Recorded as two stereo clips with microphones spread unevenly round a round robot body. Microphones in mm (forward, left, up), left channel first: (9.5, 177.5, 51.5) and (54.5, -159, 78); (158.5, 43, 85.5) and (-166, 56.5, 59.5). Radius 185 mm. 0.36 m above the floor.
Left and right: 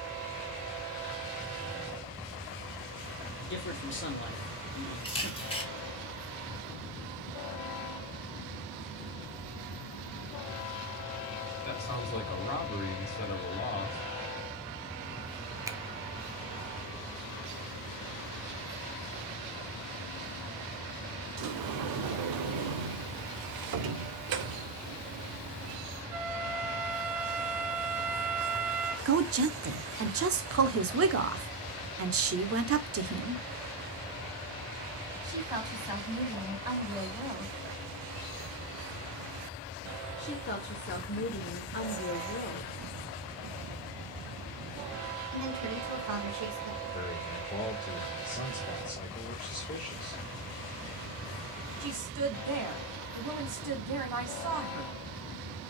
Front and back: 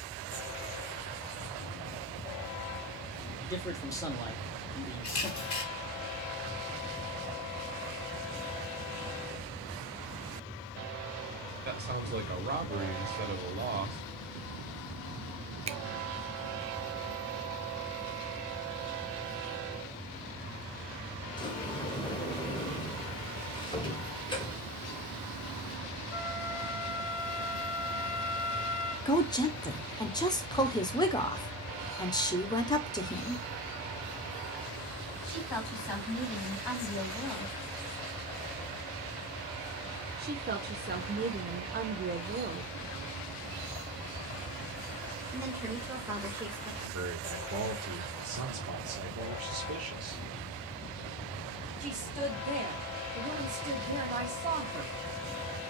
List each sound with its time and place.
3.4 s a man speaking: 75° left, 1.7 m
5.0 s a camera shutter: 25° left, 3 m
11.7 s a man speaking: 140° left, 1.9 m
15.7 s a finger snap: 160° right, 0.6 m
21.4 s a sliding door: 80° right, 0.9 m
26.1 s a flute: 100° right, 1.3 m
29.1 s a woman speaking: 80° right, 0.9 m
35.2 s a woman speaking: 5° right, 3 m
40.2 s a woman speaking: 135° left, 1.2 m
45.3 s a woman speaking: 105° right, 1.4 m
46.8 s a man speaking: 160° left, 1.7 m
51.8 s a woman speaking: 115° right, 2.5 m